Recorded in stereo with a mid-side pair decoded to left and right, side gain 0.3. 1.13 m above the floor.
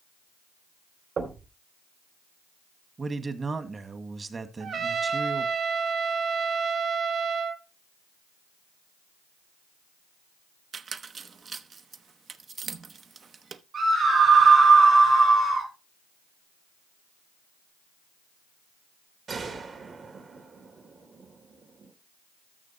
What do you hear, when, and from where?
1.2 s knocking: 70° right, 2.5 m
3.0 s a man speaking: 45° right, 1.6 m
4.6 s a trumpet: 70° right, 1.1 m
10.7 s a squeak: 60° right, 0.7 m
13.7 s a scream: 70° right, 4.5 m
19.3 s a gunshot: 65° right, 2.0 m